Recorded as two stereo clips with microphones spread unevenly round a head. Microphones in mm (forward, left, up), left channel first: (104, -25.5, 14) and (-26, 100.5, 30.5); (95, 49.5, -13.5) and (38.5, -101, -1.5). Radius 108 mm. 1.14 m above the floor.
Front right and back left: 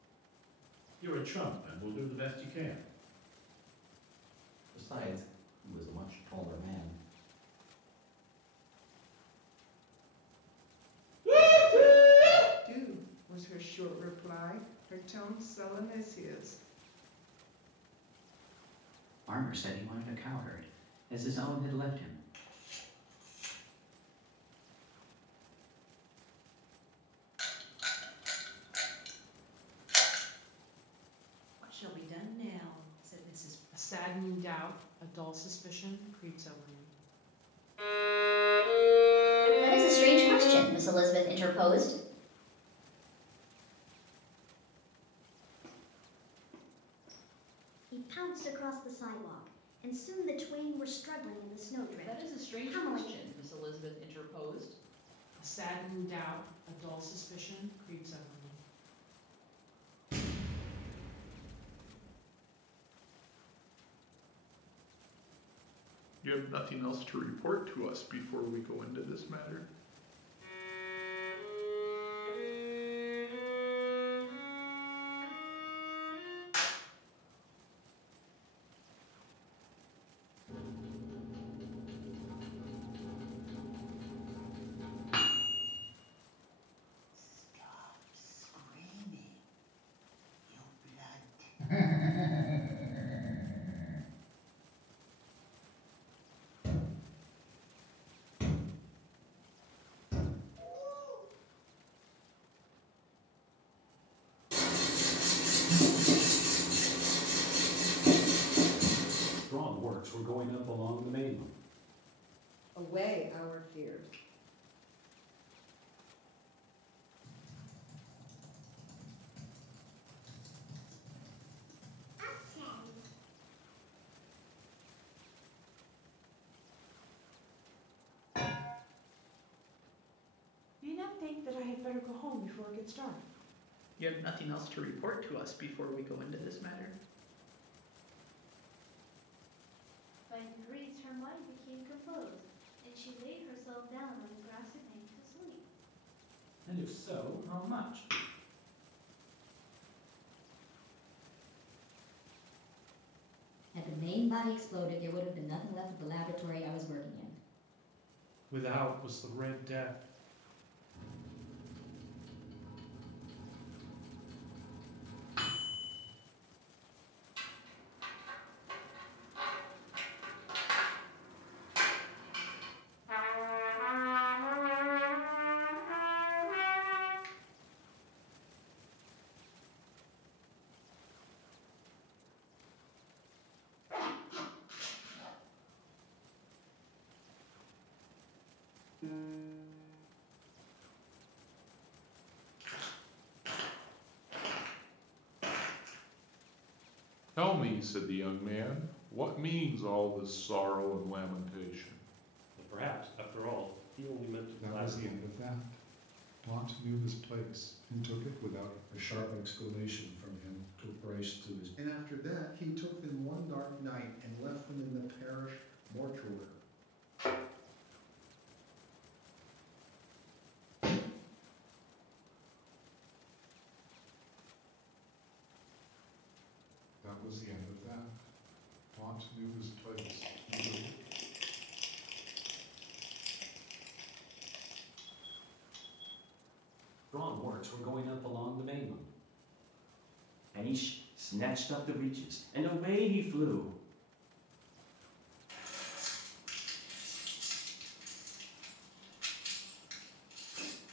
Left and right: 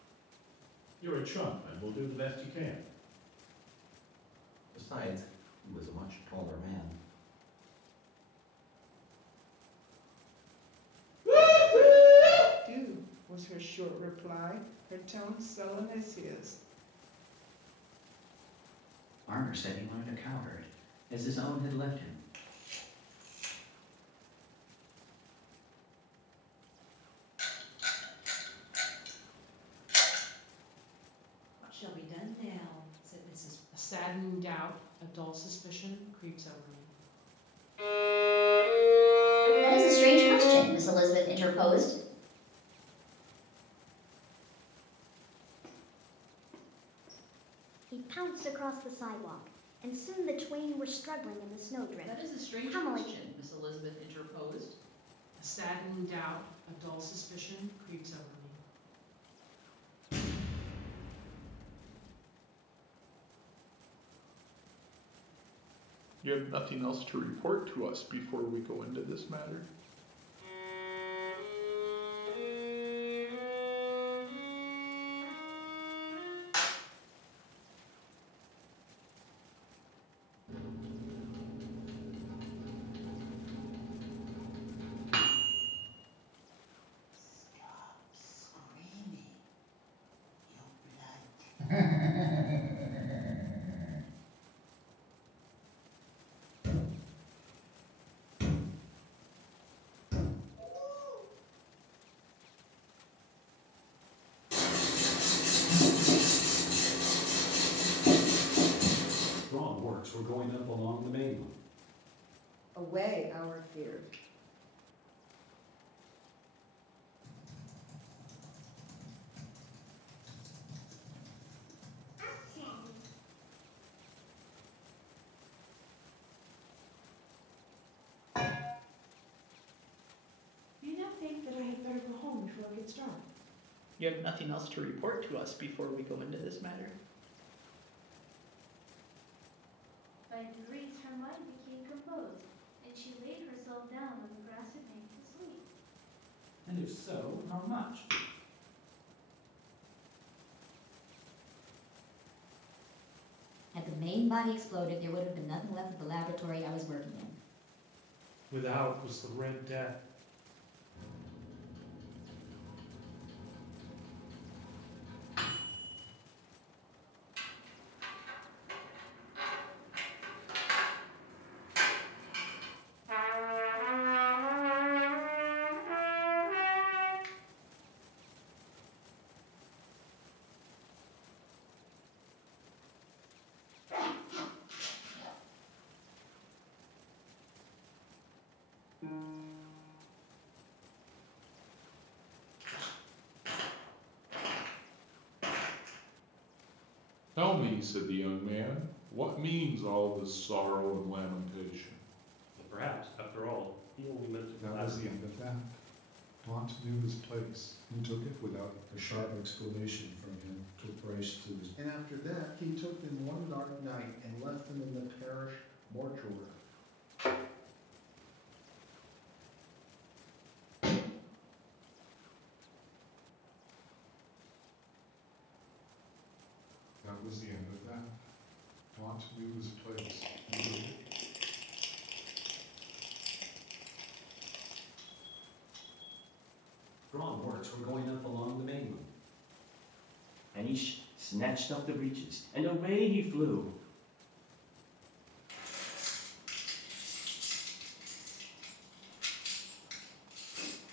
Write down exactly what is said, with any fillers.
You're a chump, and we'll do the best you can. Besides, he was a much taller man. Do, was her short reply, her tone sullen as his. Farmer said he wanted a cowherd, as his own had left him. What shall be done now? Said Missus A saddening doubt, a dull suspicion creeps over him. That is a strange question, Miss Elizabeth interposed. He pounced across the sidewalk, and soon the twain were struggling in the snowdrift. That is a strange Pummeling. question, Miss Elizabeth interposed. A saddening doubt, a dull suspicion creeps over me. You have nothing else to report to us before we go into this matter? Strong works were going up along the mainland. Away our fears. Do you not think that I had better go home before it gets dark? You have nothing else to report to us before we go into this matter? By degrees her mind became composed, and she laid herself down on the grassy bank to sleep. And if so, how much? Had the main body exploded, there would have been nothing left of the laboratory I was working in. Without was the Red Death. Tell me, said the young man, what means all this sorrow and lamentation? Well, perhaps, after all, he only meant to... That was the end of that. Watt knew his place. He took it without a sharp exclamation from him, took Bryce to his... And after that, he took them one dark night and left them in the parish mortuary. That was the end of that. Watt knew his place. He took it. Strong works were going up along the mainland. And he sh snatched up the breeches, and away he flew.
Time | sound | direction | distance
1.0 | a man speaking | 105° left | 1.6 m
4.7 | a man speaking | 70° left | 2 m
11.2 | a scream | 120° left | 0.6 m
12.7 | a woman speaking | 65° right | 0.8 m
19.3 | a man speaking | 75° left | 2 m
22.3 | a camera shutter | 105° right | 0.9 m
27.4 | a camera shutter | 45° left | 1.1 m
31.6 | a woman speaking | 120° left | 0.9 m
33.7 | a woman speaking | 25° left | 1.0 m
37.8 | a violin | 40° left | 2 m
39.6 | a woman speaking | 55° left | 2 m
45.6 | a squeak | 170° left | 0.7 m
47.9 | a woman speaking | 25° right | 0.9 m
52.0 | a woman speaking | 135° right | 0.9 m
55.4 | a woman speaking | 125° right | 1.2 m
60.1 | an explosion | 115° left | 0.7 m
66.2 | a man speaking | 50° right | 0.6 m
70.4 | a violin | 50° right | 1.3 m
76.5 | a clap | straight ahead | 1.9 m
80.5 | a microwave | 130° right | 0.6 m
87.1 | whispering | 60° left | 0.6 m
91.6 | laughter | 85° right | 1.2 m
96.6 | a thud | 130° right | 1.5 m
100.6 | a bird | 45° left | 2 m
104.5 | scissors | 70° left | 2 m
109.5 | a man speaking | 65° left | 1.0 m
112.8 | a woman speaking | 45° right | 0.7 m
114.1 | a finger snap | 90° right | 1.0 m
117.2 | typing on a keyboard | 15° left | 1.4 m
122.2 | a child speaking | 125° left | 0.7 m
128.3 | a thud | straight ahead | 1.6 m
130.8 | a woman speaking | 135° right | 0.7 m
134.0 | a man speaking | 65° right | 0.6 m
140.3 | a woman speaking | 110° right | 1.0 m
146.7 | a man speaking | 170° left | 2 m
148.1 | tapping | 120° right | 1.4 m
153.7 | a woman speaking | 20° right | 1.7 m
158.5 | a man speaking | 170° right | 0.7 m
160.9 | a microwave | 70° left | 2.5 m
167.4 | scissors | 155° right | 0.6 m
173.1 | a trumpet | 75° right | 0.8 m
177.2 | a finger snap | 25° right | 1.5 m
183.9 | a zipper | 35° left | 1.5 m
189.0 | a piano | 175° right | 1.1 m
192.6 | a crack | 165° right | 0.7 m
197.4 | a man speaking | 115° right | 0.5 m
202.6 | a man speaking | 85° left | 0.8 m
204.6 | a man speaking | 150° left | 0.6 m
208.9 | a man speaking | 125° right | 1.6 m
211.8 | a man speaking | straight behind | 0.8 m
217.2 | a thud | 25° left | 1.5 m
220.8 | a snare drum | 60° left | 2 m
227.0 | a man speaking | 55° left | 2 m
230.0 | crushing | 10° left | 0.6 m
235.0 | a squeak | 155° left | 2.5 m
237.1 | a man speaking | 80° left | 1.4 m
240.5 | a man speaking | 160° left | 1.1 m
245.5 | keys jangling | 60° left | 2 m